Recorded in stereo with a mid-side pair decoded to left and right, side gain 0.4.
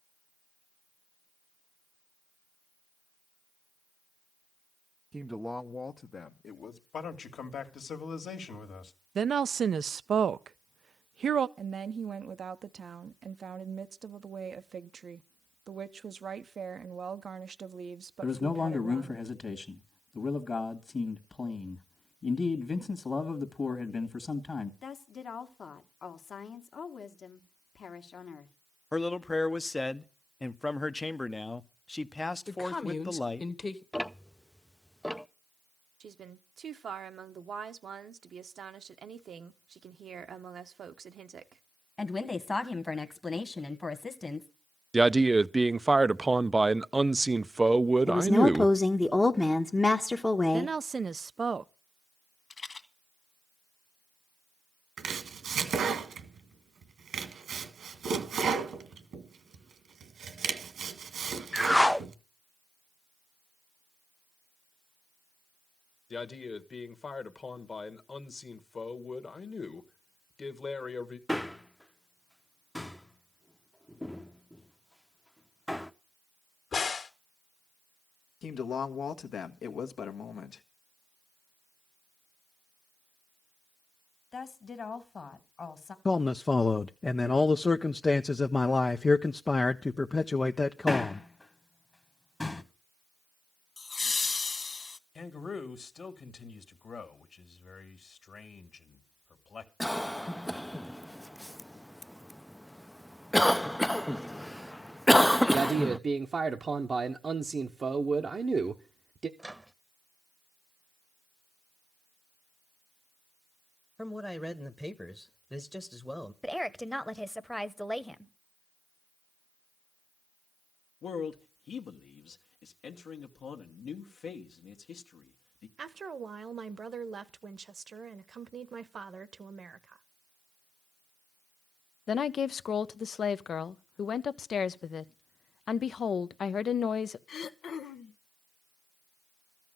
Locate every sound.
5.1 s a woman speaking: 25° right, 0.7 m; by 6.8 s 60° left, 1.8 m
6.9 s a man speaking: 60° left, 1.9 m
9.2 s a woman speaking: 55° right, 0.6 m
11.6 s a woman speaking: 50° right, 0.8 m
18.2 s a man speaking: 35° left, 1.7 m
24.8 s a woman speaking: 55° left, 1.6 m
28.9 s a man speaking: 20° left, 0.8 m
32.5 s a man speaking: 30° left, 1.3 m
33.9 s ticking: straight ahead, 0.6 m
36.0 s a woman speaking: 60° right, 1.1 m
42.0 s a woman speaking: 20° left, 1.4 m
44.9 s a man speaking: 20° right, 0.6 m
48.1 s a woman speaking: 20° left, 1.1 m
50.5 s a woman speaking: 40° right, 0.5 m
52.5 s a rattle: 35° left, 1.7 m
55.0 s chopping: 65° right, 1.8 m
61.5 s a whoosh: 5° left, 0.5 m
66.1 s a man speaking: 35° left, 1.4 m
71.3 s a man speaking: 5° left, 0.9 m
76.7 s a crack: 50° left, 1.8 m
78.4 s a woman speaking: 65° left, 1.3 m
84.3 s a woman speaking: 45° left, 2 m
86.0 s a man speaking: 25° left, 0.6 m
90.9 s a man speaking: 15° left, 1.3 m
93.8 s laughter: 35° left, 1.7 m
95.2 s a man speaking: 50° left, 2 m
99.8 s a cough: 5° left, 0.6 m
105.5 s a man speaking: 40° right, 1.0 m
109.4 s a microwave: 15° right, 1.1 m
114.0 s a man speaking: straight ahead, 1.1 m
116.4 s a woman speaking: straight ahead, 1.1 m
121.0 s a man speaking: 65° left, 1.5 m
125.8 s a woman speaking: 50° right, 1.2 m
132.1 s a woman speaking: 55° left, 0.7 m
137.3 s throat clearing: 65° left, 0.8 m